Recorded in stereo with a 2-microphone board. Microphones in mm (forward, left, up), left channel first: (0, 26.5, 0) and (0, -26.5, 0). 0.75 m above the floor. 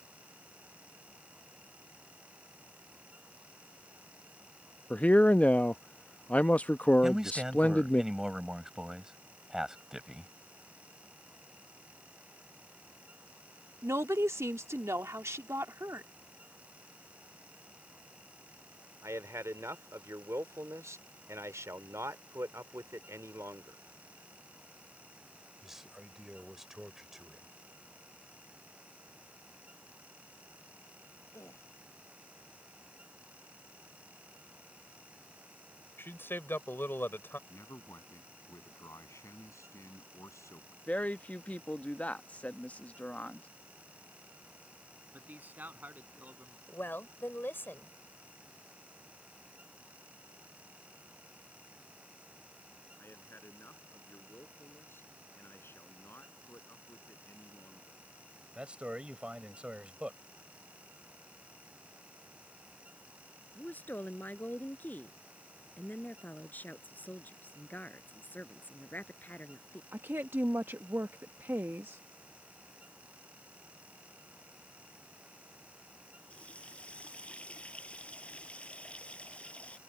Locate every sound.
4.9 s a man speaking: 25° left (ahead or behind)
7.0 s a man speaking: 10° right (ahead or behind)
13.8 s a woman speaking: 65° right (ahead or behind)
19.0 s a man speaking: 70° right (ahead or behind)
25.6 s a man speaking: 5° right (ahead or behind)
31.3 s a gasp: 70° left (ahead or behind)
36.0 s a man speaking: 45° left (ahead or behind)
37.5 s a man speaking: 75° left (ahead or behind)
40.9 s a woman speaking: 30° left (ahead or behind)
45.1 s a man speaking: 35° right (ahead or behind)
46.7 s a woman speaking: 40° left (ahead or behind)
53.0 s a man speaking: 50° left (ahead or behind)
58.5 s a man speaking: 20° right (ahead or behind)
63.5 s a woman speaking: 35° left (ahead or behind)
69.9 s a woman speaking: 45° right (ahead or behind)
76.3 s a running tap: 25° left (ahead or behind)